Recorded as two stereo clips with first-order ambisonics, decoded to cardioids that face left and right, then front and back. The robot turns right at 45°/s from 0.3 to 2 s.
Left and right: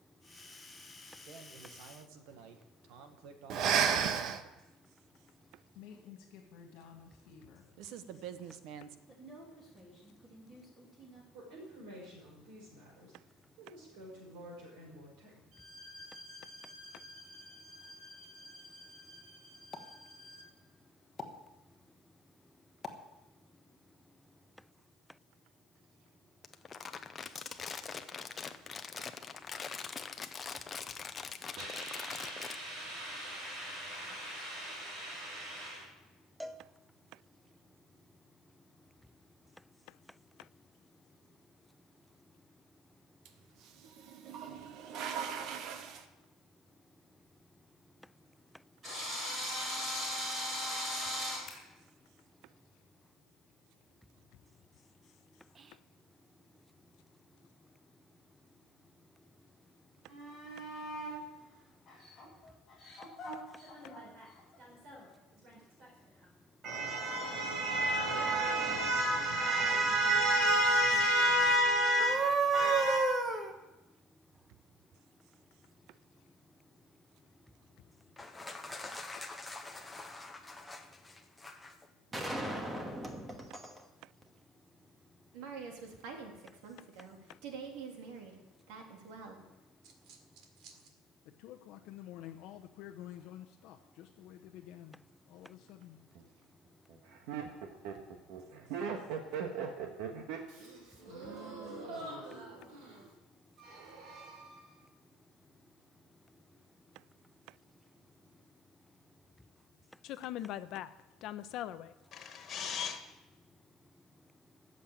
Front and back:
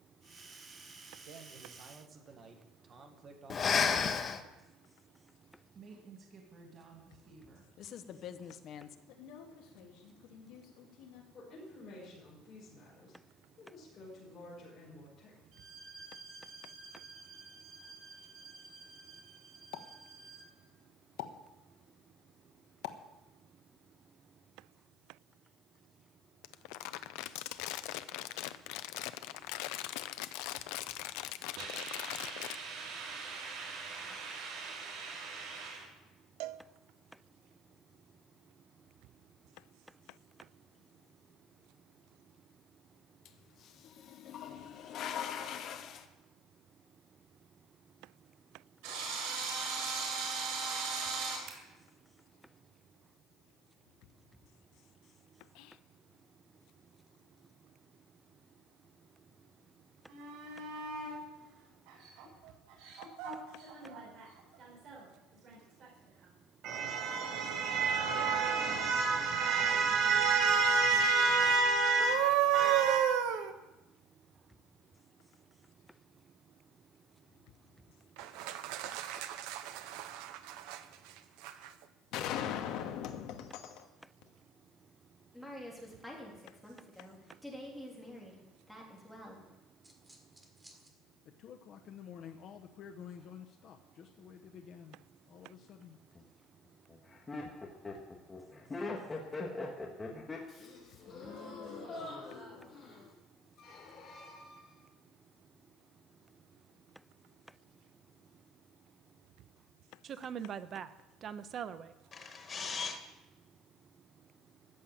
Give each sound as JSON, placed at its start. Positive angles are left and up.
{"t": 1.2, "sound": "a man speaking", "azimuth_deg": -150, "distance_m": 1.8}
{"t": 3.5, "sound": "breathing", "azimuth_deg": -60, "distance_m": 0.8}
{"t": 5.8, "sound": "a woman speaking", "azimuth_deg": 120, "distance_m": 2.0}
{"t": 7.8, "sound": "a woman speaking", "azimuth_deg": -55, "distance_m": 1.0}
{"t": 9.1, "sound": "a woman speaking", "azimuth_deg": -20, "distance_m": 3.0}
{"t": 11.3, "sound": "a woman speaking", "azimuth_deg": -65, "distance_m": 6.5}
{"t": 15.5, "sound": "a violin", "azimuth_deg": -140, "distance_m": 3.5}
{"t": 19.7, "sound": "a pop", "azimuth_deg": 15, "distance_m": 1.3}
{"t": 26.4, "sound": "crumpling", "azimuth_deg": 15, "distance_m": 0.7}
{"t": 31.6, "sound": "a hiss", "azimuth_deg": -145, "distance_m": 4.0}
{"t": 36.4, "sound": "a cowbell", "azimuth_deg": -175, "distance_m": 0.6}
{"t": 43.2, "sound": "a toilet flushing", "azimuth_deg": -50, "distance_m": 0.9}
{"t": 48.8, "sound": "a drill", "azimuth_deg": -160, "distance_m": 9.0}
{"t": 51.5, "sound": "scissors", "azimuth_deg": 155, "distance_m": 4.0}
{"t": 55.5, "sound": "whispering", "azimuth_deg": -25, "distance_m": 0.5}
{"t": 60.1, "sound": "a shout", "azimuth_deg": 155, "distance_m": 7.5}
{"t": 63.6, "sound": "a woman speaking", "azimuth_deg": -135, "distance_m": 4.5}
{"t": 66.6, "sound": "a car horn", "azimuth_deg": -140, "distance_m": 3.0}
{"t": 72.0, "sound": "a scream", "azimuth_deg": -160, "distance_m": 1.3}
{"t": 78.2, "sound": "crushing", "azimuth_deg": 175, "distance_m": 0.9}
{"t": 82.1, "sound": "a gunshot", "azimuth_deg": -15, "distance_m": 1.2}
{"t": 85.3, "sound": "a woman speaking", "azimuth_deg": -90, "distance_m": 3.5}
{"t": 89.8, "sound": "a dropped coin", "azimuth_deg": -100, "distance_m": 1.8}
{"t": 91.2, "sound": "a man speaking", "azimuth_deg": 55, "distance_m": 0.8}
{"t": 96.2, "sound": "laughter", "azimuth_deg": -75, "distance_m": 1.4}
{"t": 100.5, "sound": "a gasp", "azimuth_deg": -65, "distance_m": 6.0}
{"t": 103.6, "sound": "a squeak", "azimuth_deg": -55, "distance_m": 2.5}
{"t": 110.0, "sound": "a woman speaking", "azimuth_deg": 125, "distance_m": 0.7}
{"t": 112.1, "sound": "a camera shutter", "azimuth_deg": 50, "distance_m": 1.4}